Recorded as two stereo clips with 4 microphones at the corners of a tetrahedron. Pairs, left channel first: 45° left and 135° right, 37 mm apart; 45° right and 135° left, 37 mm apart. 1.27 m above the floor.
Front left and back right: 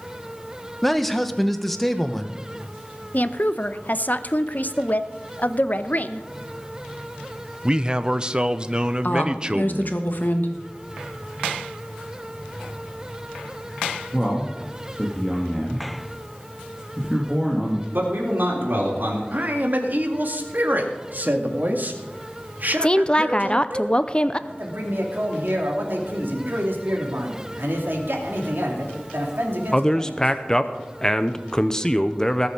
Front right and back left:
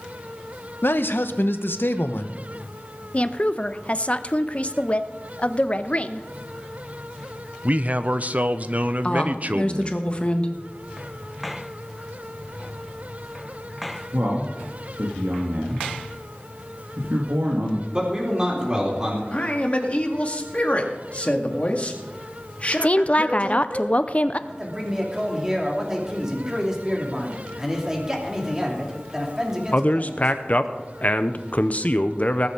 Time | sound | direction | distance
0.8 | a man speaking | 35° right | 1.0 m
3.1 | a woman speaking | 10° left | 0.7 m
7.6 | a man speaking | 165° left | 0.6 m
9.0 | a woman speaking | 15° left | 1.4 m
14.1 | a man speaking | 135° left | 1.8 m
17.9 | a man speaking | 155° right | 3.5 m
19.3 | a man speaking | 95° right | 2.0 m
22.8 | a woman speaking | 5° right | 0.6 m
24.5 | a man speaking | 150° right | 3 m
29.7 | a man speaking | 20° right | 0.8 m